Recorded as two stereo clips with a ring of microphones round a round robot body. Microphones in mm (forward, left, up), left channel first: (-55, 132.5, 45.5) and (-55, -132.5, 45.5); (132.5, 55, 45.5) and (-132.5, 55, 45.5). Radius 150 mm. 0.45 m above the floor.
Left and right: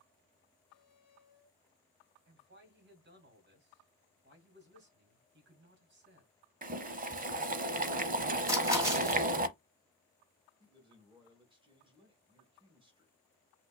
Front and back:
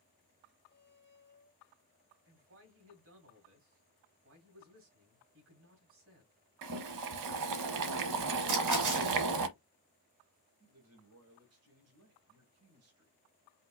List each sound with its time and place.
0.7 s a squeak: 165° right, 3 m
2.3 s a man speaking: 135° right, 2.5 m
6.6 s boiling: 150° right, 0.8 m
8.5 s a splash: 170° right, 3 m
10.6 s a man speaking: 160° right, 3 m